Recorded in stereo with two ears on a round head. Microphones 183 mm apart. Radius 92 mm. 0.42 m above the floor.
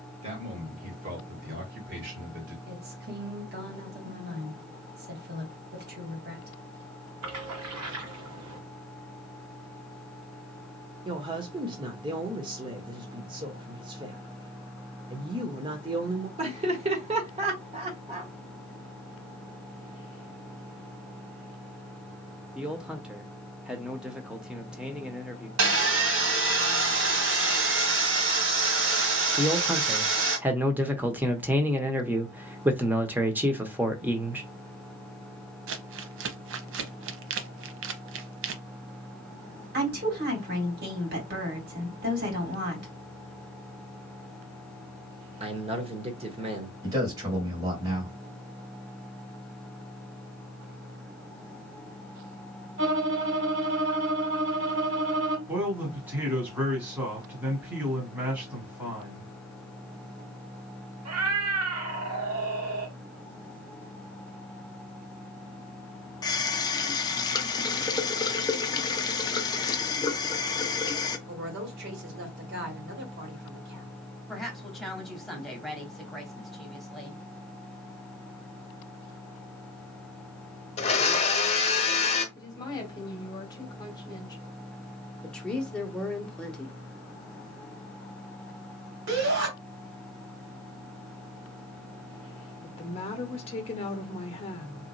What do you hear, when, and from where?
0.2 s a man speaking: 35° right (ahead or behind), 2 m; by 2.6 s 60° right (ahead or behind), 2 m
2.7 s a woman speaking: 50° right (ahead or behind), 2 m
7.2 s a splash: 80° right, 1.5 m
11.1 s a woman speaking: 25° right (ahead or behind), 0.8 m
16.4 s laughter: 30° right (ahead or behind), 1.2 m
22.6 s a man speaking: 5° right (ahead or behind), 0.8 m
25.6 s sawing: 65° right (ahead or behind), 1.4 m
29.4 s a man speaking: 10° right (ahead or behind), 0.7 m
35.7 s crumpling: 65° right (ahead or behind), 0.7 m
39.7 s a woman speaking: 50° right (ahead or behind), 2 m
45.4 s a man speaking: 30° right (ahead or behind), 1.1 m
46.8 s a man speaking: 25° right (ahead or behind), 1.9 m
52.8 s a violin: 65° right (ahead or behind), 2 m
55.5 s a man speaking: 10° right (ahead or behind), 1.7 m
61.0 s a cat meowing: 90° right, 1.7 m
66.2 s a running tap: 20° left (ahead or behind), 0.6 m
71.3 s a woman speaking: 60° right (ahead or behind), 1.9 m
74.3 s a woman speaking: centre (ahead or behind), 1.5 m
80.8 s a blender: 30° left (ahead or behind), 0.9 m
82.3 s a woman speaking: 20° left (ahead or behind), 1.4 m
85.2 s a woman speaking: 5° left (ahead or behind), 0.9 m
89.1 s a shout: 65° right (ahead or behind), 2 m
92.6 s a woman speaking: 30° left (ahead or behind), 0.9 m